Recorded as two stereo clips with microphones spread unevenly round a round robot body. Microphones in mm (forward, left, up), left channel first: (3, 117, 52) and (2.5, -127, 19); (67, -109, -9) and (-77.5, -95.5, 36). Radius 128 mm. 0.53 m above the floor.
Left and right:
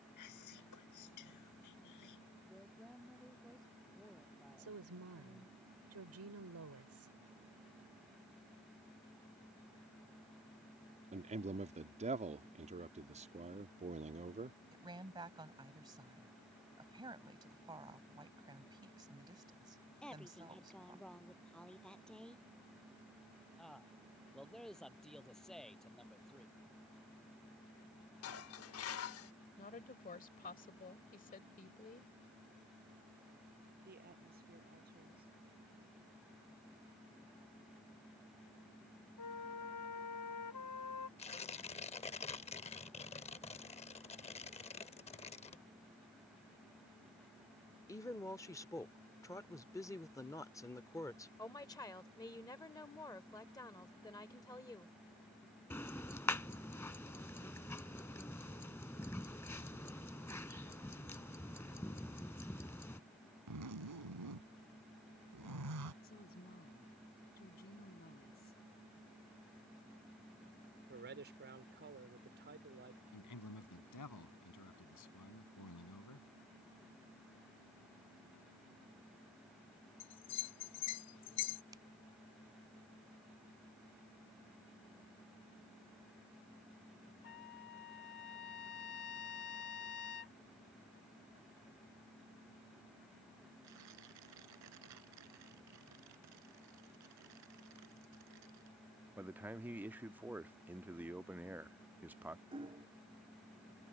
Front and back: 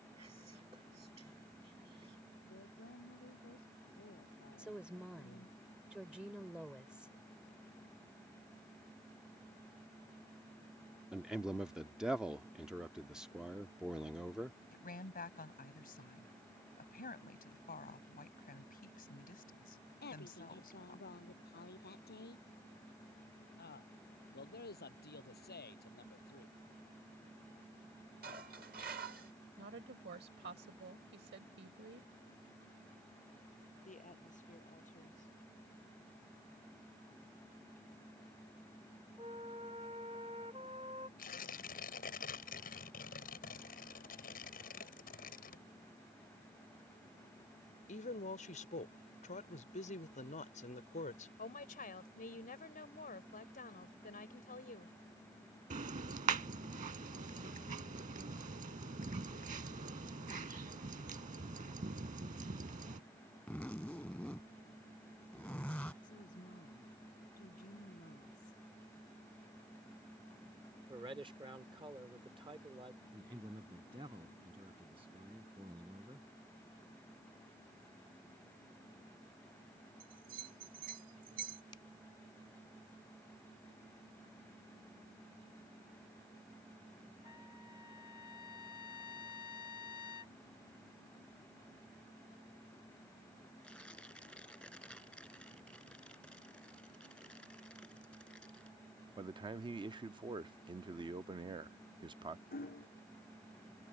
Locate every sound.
0.2 s whispering: 105° left
2.4 s a woman speaking: straight ahead
4.6 s a woman speaking: 95° right
11.1 s a man speaking: 75° right
14.7 s a woman speaking: 15° right
20.0 s a woman speaking: 5° left
23.6 s a man speaking: straight ahead
28.2 s dishes clattering: 120° left
29.6 s a woman speaking: 150° left
33.9 s a woman speaking: 35° right
39.2 s a flute: 105° left
41.2 s tearing paper: 25° left
47.9 s a woman speaking: 10° left
51.4 s a woman speaking: 10° left
55.7 s ticking: 165° left
63.5 s a zipper: 85° right
66.0 s a woman speaking: 35° left
70.9 s a man speaking: 120° right
73.1 s a man speaking: 100° left
80.0 s a bell: 115° left
81.7 s a finger snap: 25° right
87.2 s a trumpet: 45° left
93.6 s tearing paper: 90° right
99.2 s a man speaking: 135° right
102.5 s hammering: 20° right